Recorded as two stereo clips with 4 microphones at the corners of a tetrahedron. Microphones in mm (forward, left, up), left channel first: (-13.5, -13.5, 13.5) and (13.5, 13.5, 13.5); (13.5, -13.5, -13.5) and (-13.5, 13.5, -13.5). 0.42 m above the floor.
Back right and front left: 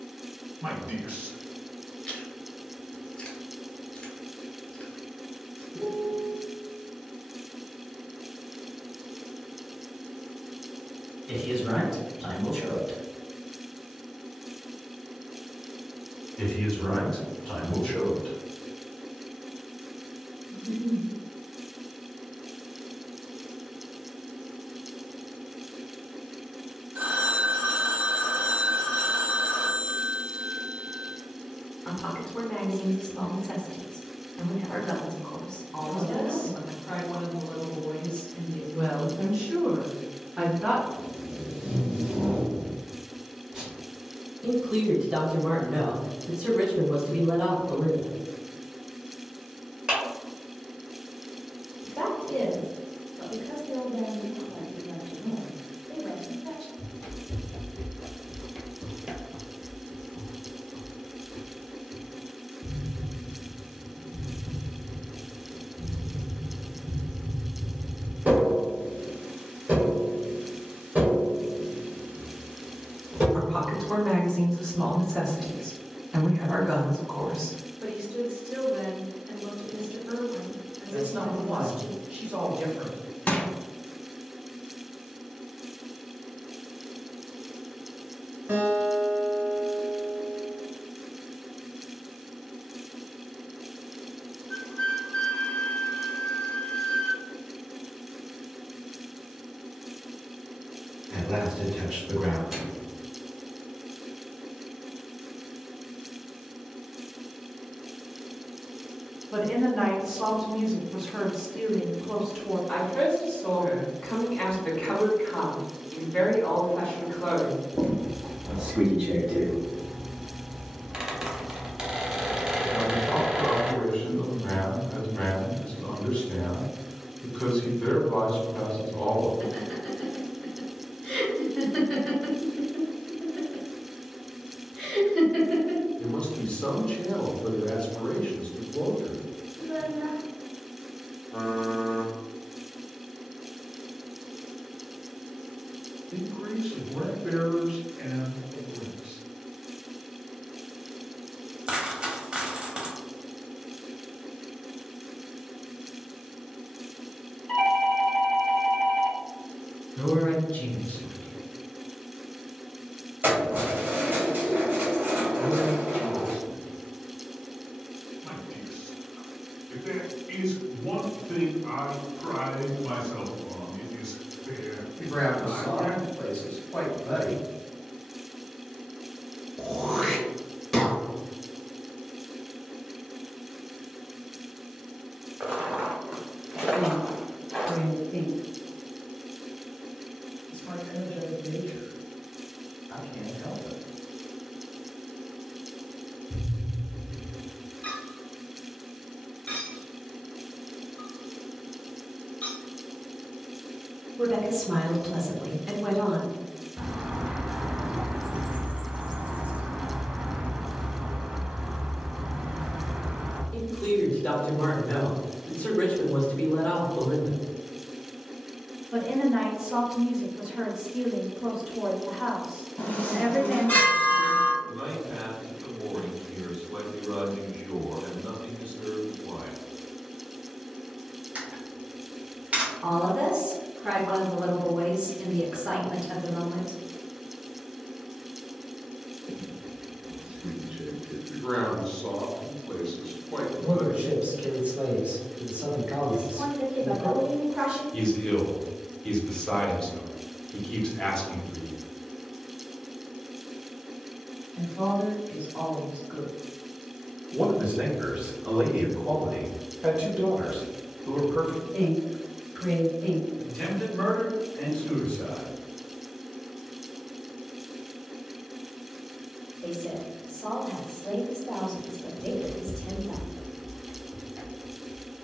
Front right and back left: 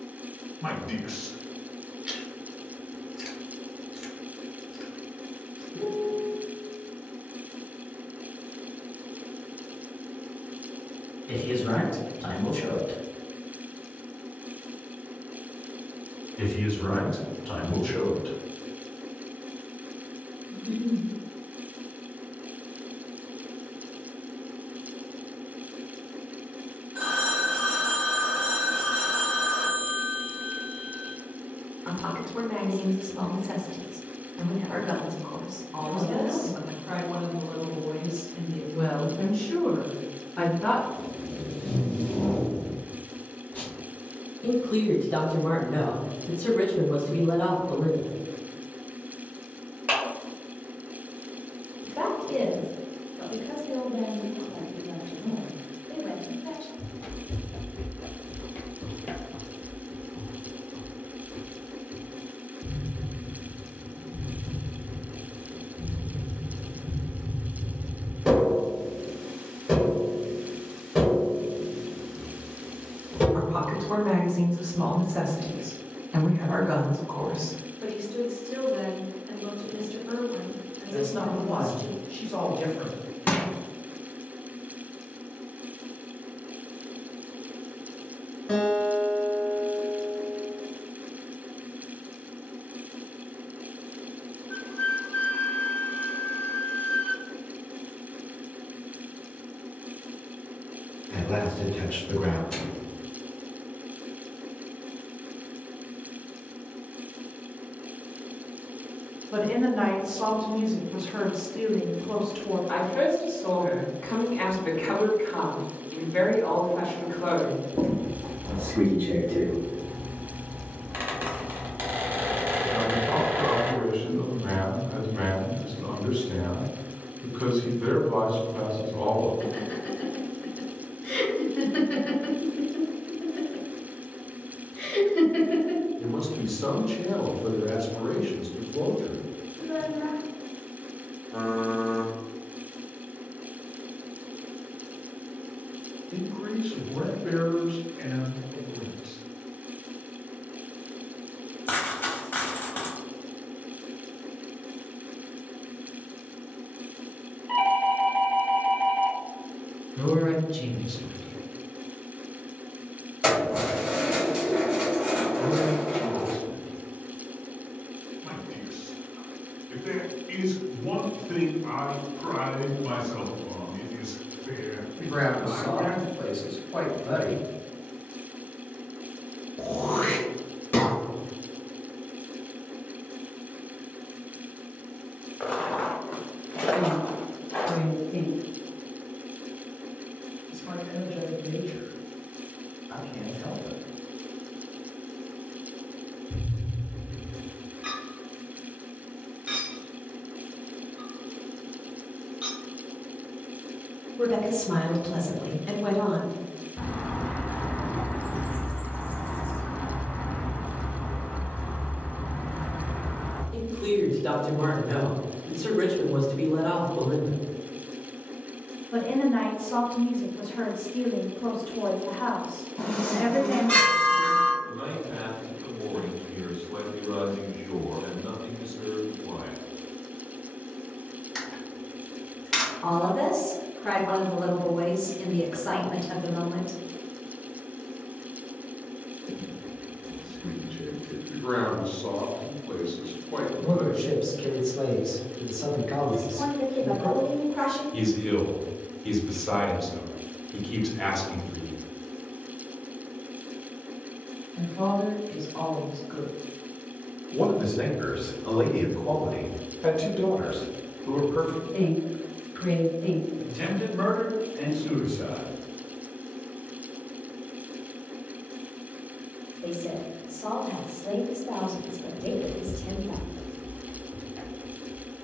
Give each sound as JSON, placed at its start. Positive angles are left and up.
{"t": 0.6, "sound": "a man speaking", "azimuth_deg": 50, "distance_m": 1.6}
{"t": 2.1, "sound": "chewing", "azimuth_deg": -170, "distance_m": 0.8}
{"t": 5.8, "sound": "a piano", "azimuth_deg": -30, "distance_m": 1.5}
{"t": 11.3, "sound": "a man speaking", "azimuth_deg": -45, "distance_m": 1.9}
{"t": 16.4, "sound": "a man speaking", "azimuth_deg": -85, "distance_m": 1.5}
{"t": 20.5, "sound": "a giggle", "azimuth_deg": -105, "distance_m": 1.0}
{"t": 26.9, "sound": "a phone ringing", "azimuth_deg": 90, "distance_m": 1.3}
{"t": 31.9, "sound": "a woman speaking", "azimuth_deg": 175, "distance_m": 0.8}
{"t": 35.7, "sound": "a woman speaking", "azimuth_deg": 180, "distance_m": 1.0}
{"t": 38.7, "sound": "a woman speaking", "azimuth_deg": -10, "distance_m": 0.9}
{"t": 40.9, "sound": "tape being pulled", "azimuth_deg": -35, "distance_m": 1.1}
{"t": 44.4, "sound": "a man speaking", "azimuth_deg": -25, "distance_m": 1.5}
{"t": 49.9, "sound": "a clap", "azimuth_deg": 105, "distance_m": 1.7}
{"t": 51.8, "sound": "a woman speaking", "azimuth_deg": -140, "distance_m": 0.9}
{"t": 53.2, "sound": "a woman speaking", "azimuth_deg": -45, "distance_m": 1.3}
{"t": 56.8, "sound": "running footsteps", "azimuth_deg": -85, "distance_m": 1.3}
{"t": 62.6, "sound": "an explosion", "azimuth_deg": 120, "distance_m": 1.9}
{"t": 68.2, "sound": "tapping", "azimuth_deg": 60, "distance_m": 1.5}
{"t": 73.3, "sound": "a woman speaking", "azimuth_deg": 130, "distance_m": 1.7}
{"t": 77.8, "sound": "a woman speaking", "azimuth_deg": 105, "distance_m": 1.5}
{"t": 80.9, "sound": "a man speaking", "azimuth_deg": 0, "distance_m": 1.2}
{"t": 83.3, "sound": "crushing", "azimuth_deg": -85, "distance_m": 0.7}
{"t": 88.5, "sound": "a guitar", "azimuth_deg": 20, "distance_m": 1.1}
{"t": 94.5, "sound": "a flute", "azimuth_deg": -90, "distance_m": 0.6}
{"t": 101.1, "sound": "a man speaking", "azimuth_deg": -30, "distance_m": 1.8}
{"t": 102.5, "sound": "a microwave", "azimuth_deg": -15, "distance_m": 0.8}
{"t": 109.3, "sound": "a woman speaking", "azimuth_deg": 100, "distance_m": 0.8}
{"t": 112.7, "sound": "a woman speaking", "azimuth_deg": -70, "distance_m": 1.6}
{"t": 117.7, "sound": "a squeak", "azimuth_deg": 115, "distance_m": 0.8}
{"t": 122.7, "sound": "a man speaking", "azimuth_deg": 170, "distance_m": 1.1}
{"t": 129.4, "sound": "laughter", "azimuth_deg": -50, "distance_m": 2.0}
{"t": 136.0, "sound": "a man speaking", "azimuth_deg": -125, "distance_m": 0.9}
{"t": 139.6, "sound": "a child speaking", "azimuth_deg": 15, "distance_m": 0.7}
{"t": 141.3, "sound": "typing on a keyboard", "azimuth_deg": -160, "distance_m": 0.9}
{"t": 146.1, "sound": "a man speaking", "azimuth_deg": 95, "distance_m": 0.9}
{"t": 151.7, "sound": "a dropped coin", "azimuth_deg": -20, "distance_m": 0.8}
{"t": 157.5, "sound": "a doorbell", "azimuth_deg": -140, "distance_m": 1.5}
{"t": 160.0, "sound": "a man speaking", "azimuth_deg": -140, "distance_m": 1.1}
{"t": 163.2, "sound": "keys jangling", "azimuth_deg": 75, "distance_m": 1.4}
{"t": 165.3, "sound": "a man speaking", "azimuth_deg": -80, "distance_m": 1.9}
{"t": 168.2, "sound": "a man speaking", "azimuth_deg": 130, "distance_m": 1.5}
{"t": 175.0, "sound": "a man speaking", "azimuth_deg": -90, "distance_m": 1.7}
{"t": 179.6, "sound": "throat clearing", "azimuth_deg": -50, "distance_m": 0.8}
{"t": 185.4, "sound": "footsteps", "azimuth_deg": 15, "distance_m": 0.9}
{"t": 186.7, "sound": "a woman speaking", "azimuth_deg": -105, "distance_m": 1.9}
{"t": 190.5, "sound": "a man speaking", "azimuth_deg": -90, "distance_m": 2.0}
{"t": 196.3, "sound": "an explosion", "azimuth_deg": -95, "distance_m": 1.0}
{"t": 197.8, "sound": "a clink", "azimuth_deg": -175, "distance_m": 0.8}
{"t": 204.2, "sound": "a woman speaking", "azimuth_deg": -40, "distance_m": 0.8}
{"t": 206.8, "sound": "a bird", "azimuth_deg": -10, "distance_m": 0.6}
{"t": 213.5, "sound": "a man speaking", "azimuth_deg": -95, "distance_m": 1.2}
{"t": 218.9, "sound": "a woman speaking", "azimuth_deg": -35, "distance_m": 1.4}
{"t": 222.8, "sound": "a chime", "azimuth_deg": -90, "distance_m": 1.3}
{"t": 224.6, "sound": "a man speaking", "azimuth_deg": 95, "distance_m": 1.7}
{"t": 231.3, "sound": "a camera shutter", "azimuth_deg": 30, "distance_m": 1.1}
{"t": 232.8, "sound": "a woman speaking", "azimuth_deg": 0, "distance_m": 1.0}
{"t": 239.3, "sound": "a squeak", "azimuth_deg": 60, "distance_m": 0.5}
{"t": 241.3, "sound": "a man speaking", "azimuth_deg": -55, "distance_m": 0.9}
{"t": 243.6, "sound": "a man speaking", "azimuth_deg": 15, "distance_m": 1.3}
{"t": 246.1, "sound": "a woman speaking", "azimuth_deg": 15, "distance_m": 0.9}
{"t": 247.9, "sound": "a man speaking", "azimuth_deg": -120, "distance_m": 0.8}
{"t": 254.6, "sound": "a woman speaking", "azimuth_deg": 20, "distance_m": 1.6}
{"t": 257.3, "sound": "a man speaking", "azimuth_deg": 25, "distance_m": 0.8}
{"t": 261.7, "sound": "a woman speaking", "azimuth_deg": -40, "distance_m": 1.7}
{"t": 263.4, "sound": "a man speaking", "azimuth_deg": -140, "distance_m": 1.0}
{"t": 269.6, "sound": "a woman speaking", "azimuth_deg": -65, "distance_m": 1.8}
{"t": 272.2, "sound": "running footsteps", "azimuth_deg": -15, "distance_m": 0.7}